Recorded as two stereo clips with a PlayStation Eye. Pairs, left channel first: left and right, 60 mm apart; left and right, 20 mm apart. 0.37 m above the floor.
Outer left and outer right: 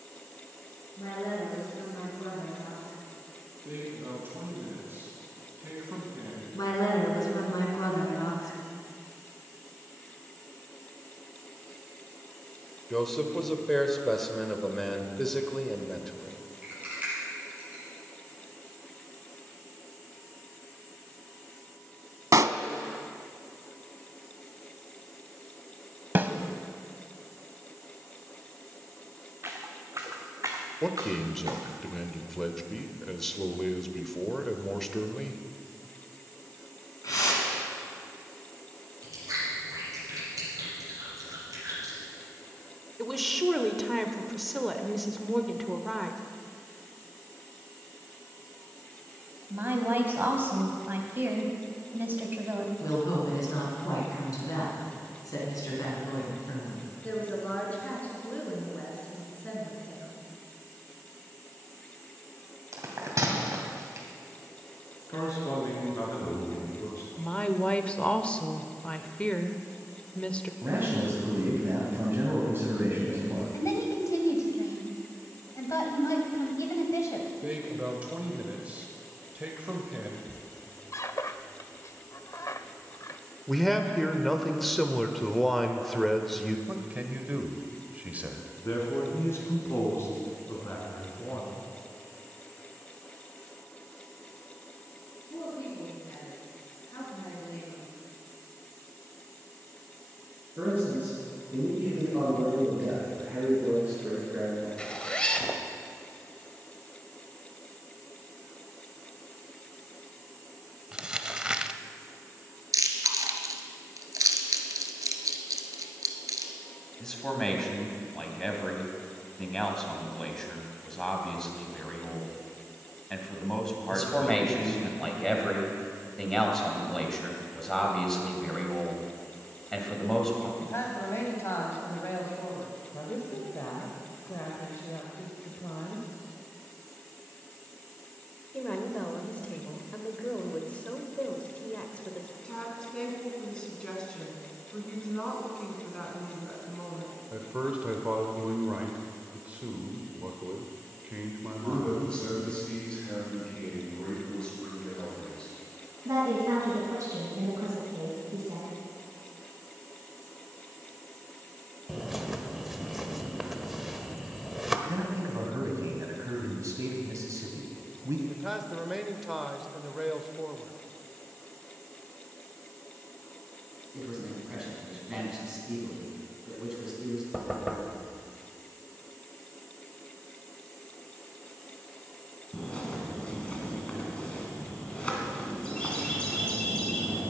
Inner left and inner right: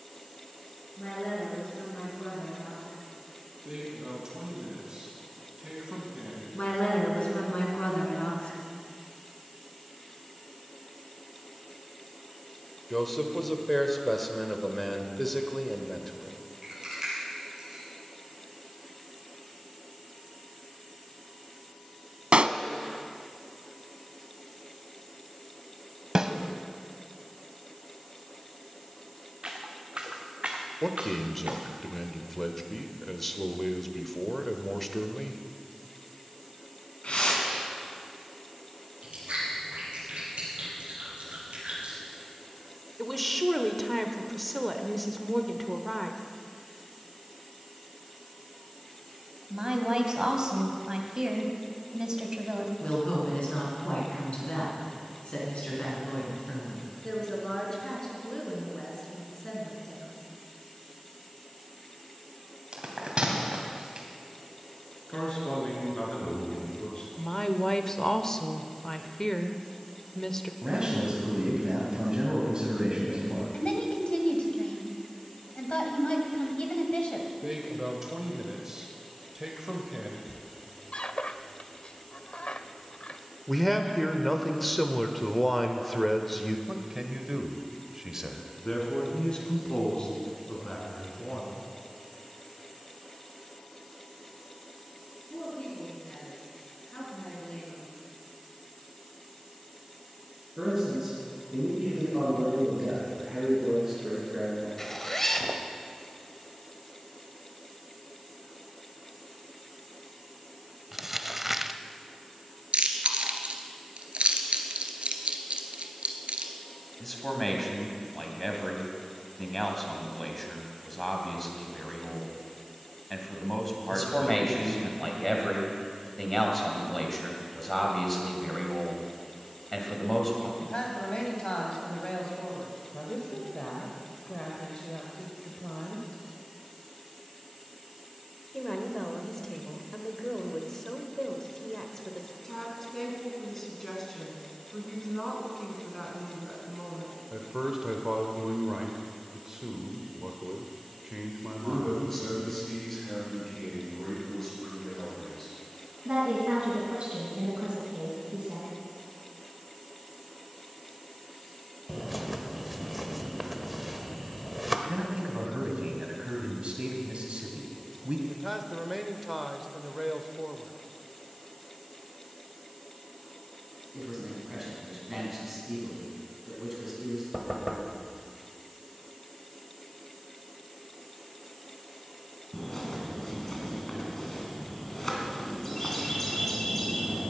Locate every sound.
1.0 s a woman speaking: 80° left, 5 m; by 3.1 s 65° left (ahead or behind), 3.5 m
3.6 s a man speaking: 35° right (ahead or behind), 3 m
6.5 s a woman speaking: 70° left (ahead or behind), 3 m
12.9 s a man speaking: 5° left (ahead or behind), 1.2 m
16.6 s a rattle: 25° right (ahead or behind), 6.5 m
22.3 s a pop: 60° right (ahead or behind), 0.5 m
26.1 s a snare drum: 30° right (ahead or behind), 0.8 m
29.4 s footsteps: 40° right (ahead or behind), 2.5 m; by 31.8 s 80° right, 2 m
30.8 s a man speaking: 5° left (ahead or behind), 1.1 m
37.0 s a whoosh: 70° left (ahead or behind), 3.5 m
39.0 s chewing: 65° right (ahead or behind), 5.5 m
43.0 s a woman speaking: centre (ahead or behind), 1.0 m
49.5 s a woman speaking: 35° right (ahead or behind), 2 m
52.8 s a woman speaking: 65° left (ahead or behind), 4.5 m
57.0 s a woman speaking: 25° left (ahead or behind), 4 m
62.7 s a bell: 55° right (ahead or behind), 2.5 m
65.1 s a man speaking: 55° left (ahead or behind), 4.5 m
67.2 s a woman speaking: 20° left (ahead or behind), 0.8 m
70.6 s a man speaking: 40° right (ahead or behind), 2.5 m
73.5 s a woman speaking: 55° left (ahead or behind), 2 m
77.4 s a man speaking: 25° right (ahead or behind), 1.3 m
80.3 s a squeak: 55° left (ahead or behind), 0.6 m
83.5 s a man speaking: centre (ahead or behind), 0.8 m
86.7 s a man speaking: 25° right (ahead or behind), 1.3 m
88.6 s a man speaking: 45° left (ahead or behind), 3 m
95.3 s a woman speaking: 70° left (ahead or behind), 4 m
100.6 s a man speaking: 25° right (ahead or behind), 5.5 m
104.8 s a zipper: 15° left (ahead or behind), 1.2 m
110.9 s crumpling: 15° right (ahead or behind), 0.6 m
112.7 s chewing: 70° right (ahead or behind), 1.3 m
117.0 s a man speaking: 10° left (ahead or behind), 2 m
123.9 s a man speaking: 5° left (ahead or behind), 2.5 m
130.6 s a man speaking: 45° left (ahead or behind), 3 m
132.9 s a woman speaking: 45° left (ahead or behind), 1.5 m
138.5 s a woman speaking: 20° left (ahead or behind), 1.4 m
142.4 s a woman speaking: 15° left (ahead or behind), 3.5 m
147.3 s a man speaking: 25° right (ahead or behind), 1.0 m
151.6 s a man speaking: 15° left (ahead or behind), 5.5 m
156.1 s a woman speaking: 65° right (ahead or behind), 3 m
161.9 s a bird: 5° right (ahead or behind), 1.1 m
164.9 s a man speaking: 60° right (ahead or behind), 2.5 m
168.3 s a man speaking: 5° right (ahead or behind), 0.9 m
173.9 s a man speaking: 10° right (ahead or behind), 4 m
177.3 s knocking: centre (ahead or behind), 1.5 m
182.5 s a bird: 20° left (ahead or behind), 2.5 m